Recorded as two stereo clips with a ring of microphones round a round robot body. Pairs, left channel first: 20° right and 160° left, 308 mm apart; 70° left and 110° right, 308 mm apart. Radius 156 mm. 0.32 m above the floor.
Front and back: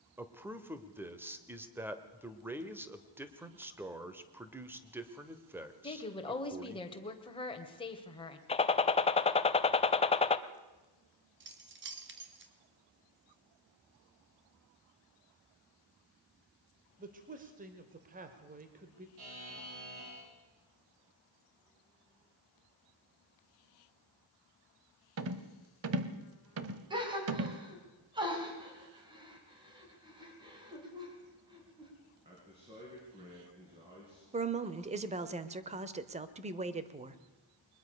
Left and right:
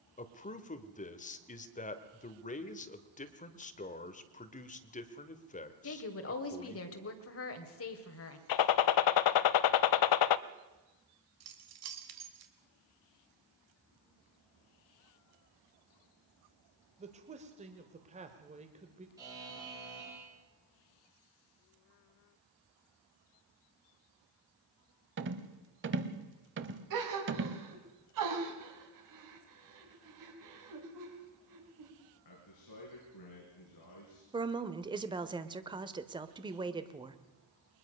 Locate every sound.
0.2 s a man speaking: 85° left, 1.3 m
5.8 s a woman speaking: 45° left, 1.8 m
8.5 s a gunshot: 50° left, 0.7 m
11.4 s keys jangling: 150° right, 2 m
17.0 s a man speaking: 165° right, 1.5 m
19.2 s a buzzer: 170° left, 9 m
25.2 s a rattle: 165° right, 1.3 m
26.9 s a gasp: 130° right, 3.5 m
32.2 s a man speaking: 85° left, 4.5 m
34.3 s a woman speaking: 170° right, 1.0 m